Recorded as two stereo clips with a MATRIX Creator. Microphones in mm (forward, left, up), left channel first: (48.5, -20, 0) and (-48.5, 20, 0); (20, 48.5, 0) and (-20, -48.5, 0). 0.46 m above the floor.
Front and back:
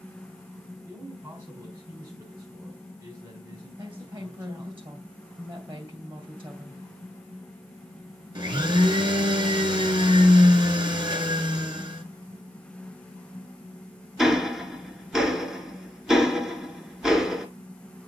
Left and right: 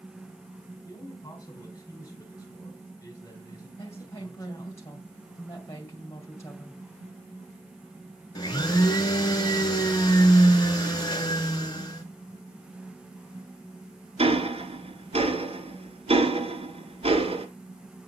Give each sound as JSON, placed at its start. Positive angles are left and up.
{"t": 0.8, "sound": "a man speaking", "azimuth_deg": 110, "distance_m": 1.9}
{"t": 3.8, "sound": "a woman speaking", "azimuth_deg": 125, "distance_m": 2.0}
{"t": 8.3, "sound": "a blender", "azimuth_deg": 115, "distance_m": 1.2}
{"t": 14.2, "sound": "ticking", "azimuth_deg": -115, "distance_m": 1.0}